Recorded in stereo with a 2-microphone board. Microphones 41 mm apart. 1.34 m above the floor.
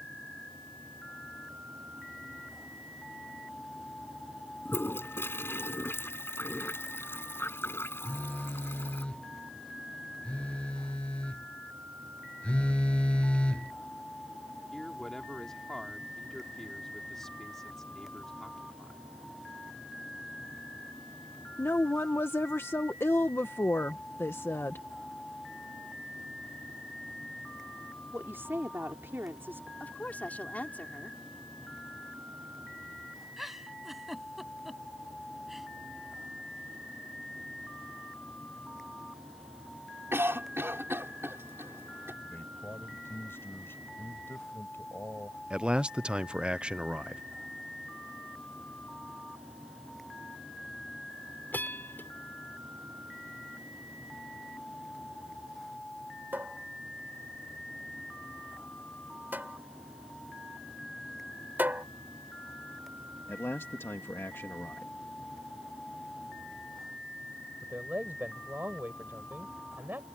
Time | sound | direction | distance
4.7 | a toilet flushing | 70° left (ahead or behind) | ?
8.1 | a phone buzzing | 30° left (ahead or behind) | ?
14.7 | a man speaking | 10° left (ahead or behind) | ?
21.6 | a woman speaking | 70° left (ahead or behind) | ?
28.1 | a woman speaking | 65° right (ahead or behind) | ?
29.8 | a woman speaking | 40° left (ahead or behind) | ?
33.4 | a giggle | 5° right (ahead or behind) | ?
40.1 | a cough | 85° right | ?
42.2 | a man speaking | 70° left (ahead or behind) | ?
45.5 | a man speaking | 25° right (ahead or behind) | ?
51.5 | a bell | 55° left (ahead or behind) | ?
56.3 | a cupboard door | 50° right (ahead or behind) | ?
63.3 | a man speaking | 75° left (ahead or behind) | ?
67.6 | a man speaking | 50° right (ahead or behind) | ?